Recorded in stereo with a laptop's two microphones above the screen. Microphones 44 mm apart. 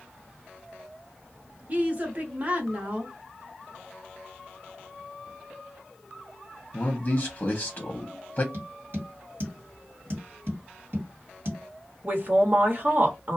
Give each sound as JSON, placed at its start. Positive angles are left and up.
{"t": 1.7, "sound": "a woman speaking", "side_deg": -35, "distance_m": 0.8}
{"t": 6.7, "sound": "a man speaking", "side_deg": 40, "distance_m": 0.7}
{"t": 8.5, "sound": "tapping", "side_deg": -55, "distance_m": 1.7}
{"t": 12.0, "sound": "a man speaking", "side_deg": -40, "distance_m": 1.2}